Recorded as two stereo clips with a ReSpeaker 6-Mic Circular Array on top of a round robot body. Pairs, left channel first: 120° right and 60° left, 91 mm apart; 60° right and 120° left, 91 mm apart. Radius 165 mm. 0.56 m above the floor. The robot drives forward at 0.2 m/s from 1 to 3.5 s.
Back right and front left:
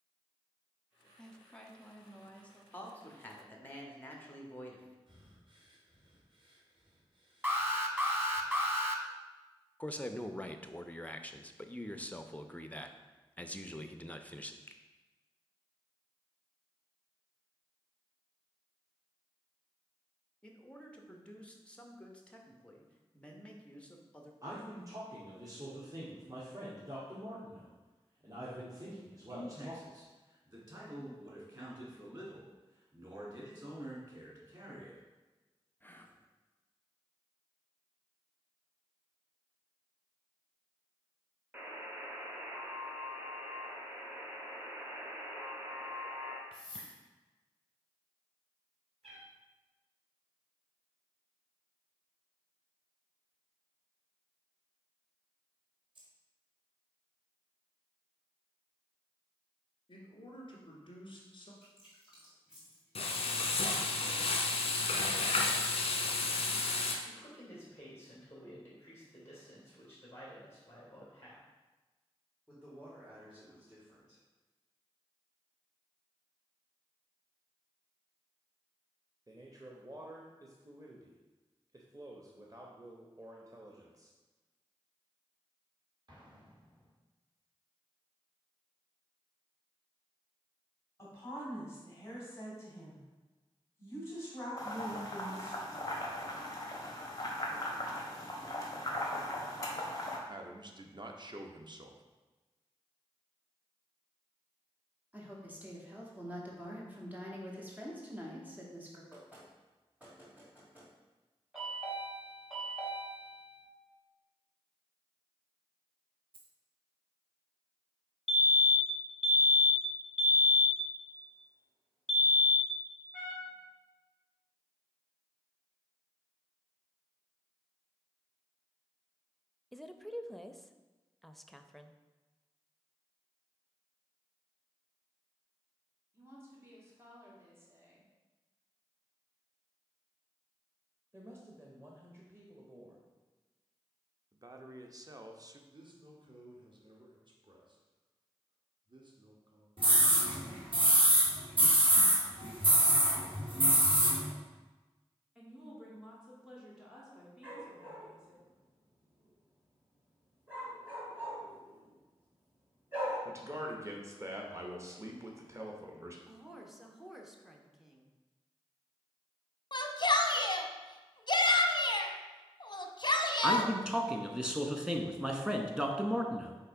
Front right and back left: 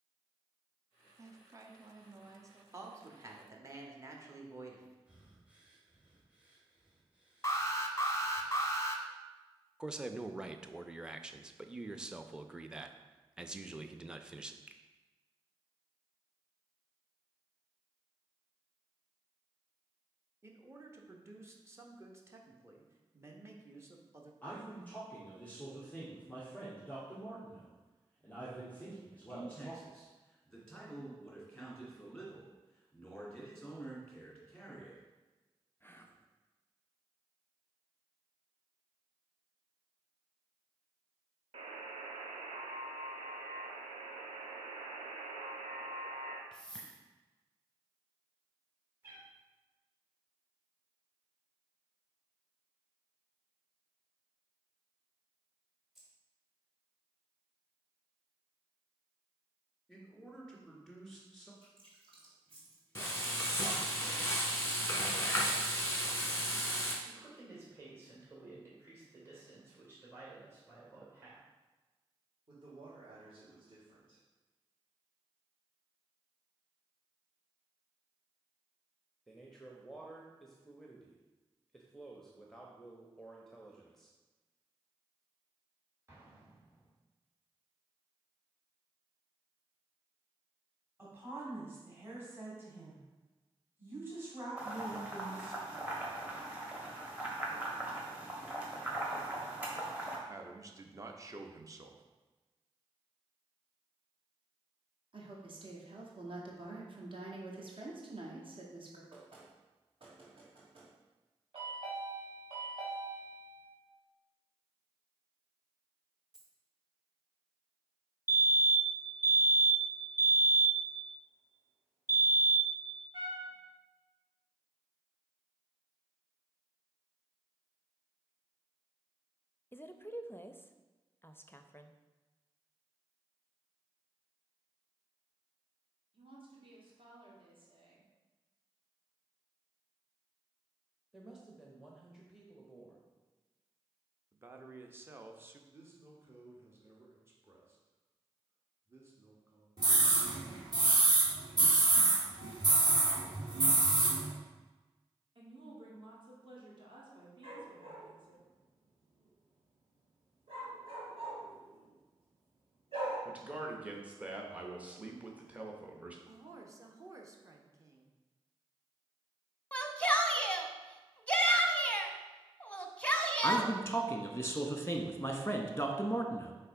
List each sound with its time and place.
1.2 s a woman speaking: 160° left, 0.9 m; by 2.6 s 165° left, 1.2 m
2.7 s a man speaking: 170° left, 1.1 m; by 5.0 s 175° left, 1.3 m
5.1 s breathing: 40° left, 1.5 m
7.4 s an alarm: 5° right, 0.8 m
9.8 s a man speaking: 170° right, 0.6 m
14.7 s a finger snap: 175° right, 0.7 m
20.4 s a man speaking: 165° left, 1.0 m
24.4 s a man speaking: 10° left, 2.5 m
29.3 s a man speaking: 20° left, 2.5 m
35.8 s whispering: 85° right, 0.9 m
41.5 s a buzzer: 135° left, 0.7 m
46.5 s a whoosh: 145° right, 0.6 m
49.0 s a cat meowing: 55° left, 2 m
56.0 s keys jangling: 35° left, 1.6 m
59.9 s a man speaking: 155° right, 1.8 m
61.6 s dripping: 145° left, 2.5 m
63.0 s frying: 130° right, 0.7 m
67.0 s a man speaking: 175° left, 2.5 m
72.5 s a man speaking: 145° left, 2.5 m
79.3 s a man speaking: 25° left, 0.9 m
86.1 s an explosion: 65° left, 1.9 m
91.0 s a woman speaking: 175° right, 2.5 m
94.6 s boiling: 170° right, 1.4 m
100.3 s a man speaking: 75° left, 0.8 m
105.1 s a woman speaking: 130° left, 1.5 m
109.1 s knocking: 135° left, 2.5 m
111.5 s a chime: 145° left, 2.5 m
116.3 s a dropped coin: 35° left, 0.7 m
118.3 s a fire alarm: 160° left, 1.9 m
123.1 s a trumpet: 165° left, 0.9 m
129.7 s a woman speaking: 35° right, 0.6 m
136.1 s a woman speaking: 120° left, 1.9 m
141.1 s a woman speaking: 40° left, 1.2 m
144.3 s a man speaking: 70° left, 0.8 m
145.7 s a man speaking: 60° left, 1.3 m
149.8 s a scream: 80° left, 2.5 m
155.3 s a woman speaking: 145° left, 1.9 m
157.4 s a dog barking: 130° left, 3 m
163.2 s a man speaking: 60° left, 1.0 m
166.3 s a woman speaking: 145° left, 1.1 m
169.7 s a shout: 135° right, 0.9 m
173.4 s a man speaking: 15° right, 1.0 m